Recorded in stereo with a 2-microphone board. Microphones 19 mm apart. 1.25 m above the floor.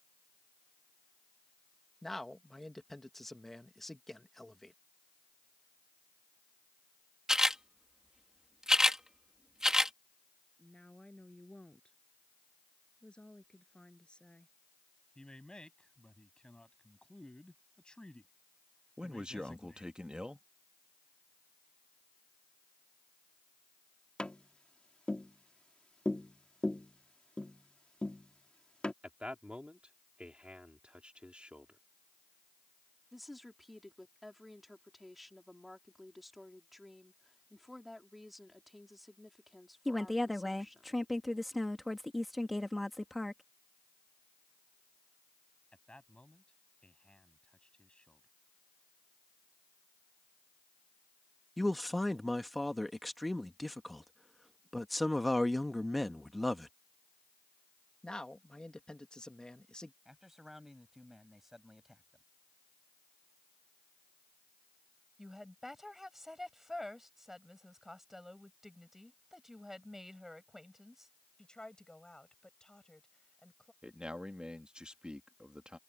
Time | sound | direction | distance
2.0 | a man speaking | 15° left (ahead or behind) | ?
7.3 | a camera shutter | 30° right (ahead or behind) | ?
10.6 | a woman speaking | 60° left (ahead or behind) | ?
15.2 | a man speaking | 50° left (ahead or behind) | ?
19.0 | a man speaking | 50° right (ahead or behind) | ?
24.2 | tapping | 70° left (ahead or behind) | ?
29.0 | a man speaking | 85° right | ?
33.1 | a woman speaking | 5° right (ahead or behind) | ?
39.9 | a woman speaking | centre (ahead or behind) | ?
45.7 | a man speaking | 65° left (ahead or behind) | ?
51.6 | a man speaking | centre (ahead or behind) | ?
58.0 | a man speaking | 50° left (ahead or behind) | ?
60.0 | a man speaking | 20° right (ahead or behind) | ?
65.2 | a woman speaking | 15° right (ahead or behind) | ?
71.4 | a woman speaking | 40° left (ahead or behind) | ?
73.8 | a man speaking | 55° right (ahead or behind) | ?